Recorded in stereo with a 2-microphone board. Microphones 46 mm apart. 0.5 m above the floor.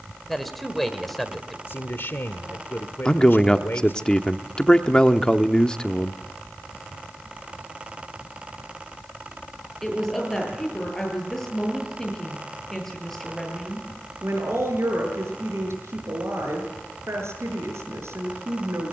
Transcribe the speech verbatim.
That is too weighty a subject. It seemed a shame that good equipment. I'm going up, said Stephen, to break the melancholy news to him. It was of that paper I was this moment thinking, answered Mister Redmain. When all Europe is eating to keep alive, fastidiousness and food no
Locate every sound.
0.3 s a man speaking: 5° left (ahead or behind), 2 m
1.7 s a man speaking: 55° left (ahead or behind), 1.2 m
3.0 s a man speaking: 20° left (ahead or behind), 1.0 m
9.8 s a woman speaking: 10° left (ahead or behind), 9 m
14.2 s a woman speaking: 65° right (ahead or behind), 6.5 m